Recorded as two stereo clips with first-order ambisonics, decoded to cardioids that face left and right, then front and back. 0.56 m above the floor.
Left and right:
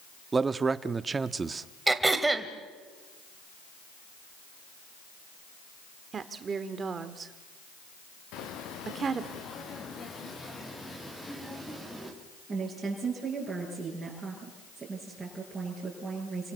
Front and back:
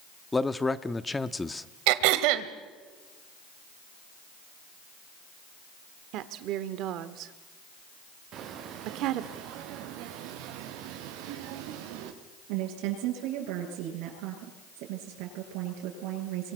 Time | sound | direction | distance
0.3 | a man speaking | 60° right | 0.7 m
1.9 | throat clearing | 170° right | 1.6 m
6.1 | a woman speaking | 155° right | 1.3 m
8.3 | footsteps | 130° left | 4 m
12.5 | a woman speaking | 165° right | 7 m